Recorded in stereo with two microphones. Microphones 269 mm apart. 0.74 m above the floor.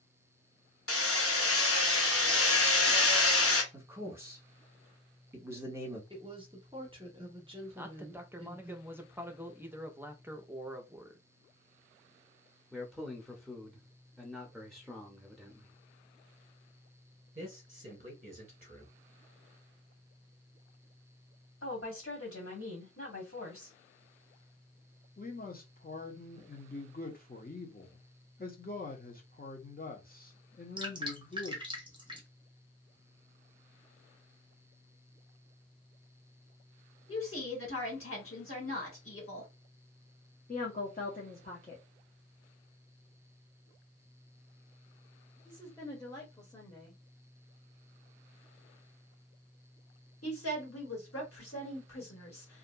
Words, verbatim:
Of course. It was the name of... It was the portrait of a gentleman... Not that Doctor Monaghan was a prodigal either of laughter or of word. We are pulling for food, and not very strong, evidently. This simply isn't true. Oh, by stratagem, I mean, not by force. We must pardon and do good for evil, as God has pardoned us and rendered good. You see that our intentions are not evil. The uncle felt in his pocket. This has been a delightful Sunday. He said we was representing prisoners,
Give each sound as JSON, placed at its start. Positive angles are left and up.
{"t": 0.9, "sound": "hammering", "side_deg": 55, "distance_m": 0.7}
{"t": 3.7, "sound": "a man speaking", "side_deg": -10, "distance_m": 1.3}
{"t": 6.1, "sound": "a woman speaking", "side_deg": -20, "distance_m": 0.9}
{"t": 7.8, "sound": "a man speaking", "side_deg": -10, "distance_m": 0.6}
{"t": 12.7, "sound": "a man speaking", "side_deg": 0, "distance_m": 0.7}
{"t": 17.4, "sound": "a man speaking", "side_deg": -30, "distance_m": 1.1}
{"t": 21.6, "sound": "a woman speaking", "side_deg": 55, "distance_m": 1.6}
{"t": 25.2, "sound": "a man speaking", "side_deg": 35, "distance_m": 0.8}
{"t": 30.8, "sound": "dripping", "side_deg": -15, "distance_m": 0.8}
{"t": 37.1, "sound": "a woman speaking", "side_deg": 55, "distance_m": 1.8}
{"t": 40.5, "sound": "a woman speaking", "side_deg": 35, "distance_m": 0.8}
{"t": 45.5, "sound": "a woman speaking", "side_deg": 15, "distance_m": 1.0}
{"t": 50.2, "sound": "a woman speaking", "side_deg": 60, "distance_m": 1.6}